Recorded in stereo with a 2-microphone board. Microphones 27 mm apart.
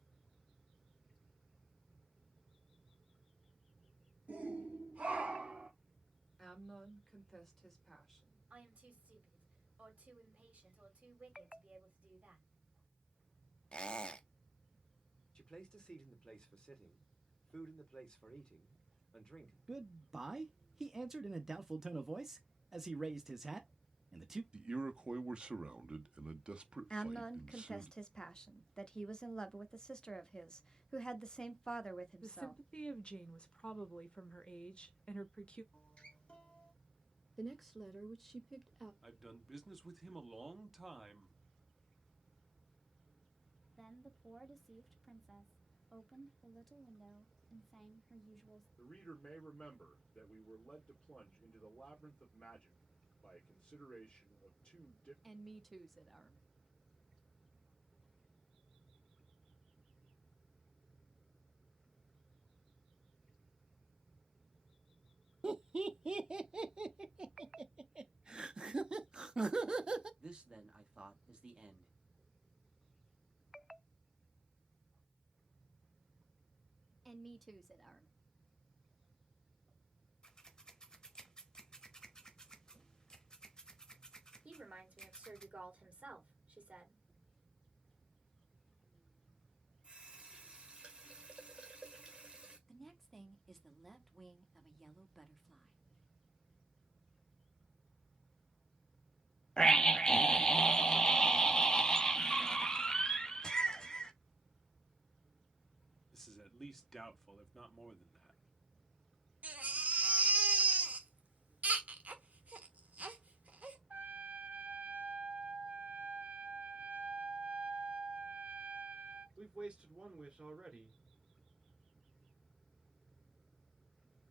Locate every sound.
4.3 s a shout: 70° right (ahead or behind), 2.5 m; by 5.7 s 40° right (ahead or behind), 2 m
6.4 s a woman speaking: 10° left (ahead or behind), 2 m
8.5 s a woman speaking: 60° right (ahead or behind), 2 m
13.7 s a squeak: 35° left (ahead or behind), 0.6 m
15.3 s a man speaking: 30° left (ahead or behind), 1.5 m
19.7 s a man speaking: 15° right (ahead or behind), 0.7 m
24.5 s a man speaking: 40° right (ahead or behind), 0.7 m
26.9 s a woman speaking: 25° left (ahead or behind), 0.6 m
32.2 s a woman speaking: 40° left (ahead or behind), 0.6 m
35.7 s a guitar: 40° left (ahead or behind), 1.6 m
37.4 s a woman speaking: 5° left (ahead or behind), 0.6 m
39.0 s a man speaking: 10° right (ahead or behind), 1.0 m
43.8 s a woman speaking: 5° left (ahead or behind), 1.2 m
48.8 s a man speaking: 40° left (ahead or behind), 1.4 m
55.2 s a woman speaking: centre (ahead or behind), 0.7 m
65.4 s laughter: 35° right (ahead or behind), 0.5 m
70.2 s a man speaking: 40° right (ahead or behind), 1.2 m
77.0 s a woman speaking: 5° left (ahead or behind), 1.0 m
80.2 s scissors: 25° left (ahead or behind), 1.0 m
84.5 s a woman speaking: 65° right (ahead or behind), 2 m
89.8 s a running tap: 40° right (ahead or behind), 1.5 m
92.7 s a woman speaking: 5° left (ahead or behind), 1.2 m
99.6 s a scream: 30° left (ahead or behind), 0.7 m
106.1 s a man speaking: 10° left (ahead or behind), 1.2 m
109.4 s a baby crying: 65° right (ahead or behind), 1.1 m
113.9 s a trumpet: 65° right (ahead or behind), 0.8 m
119.4 s a man speaking: 40° right (ahead or behind), 2 m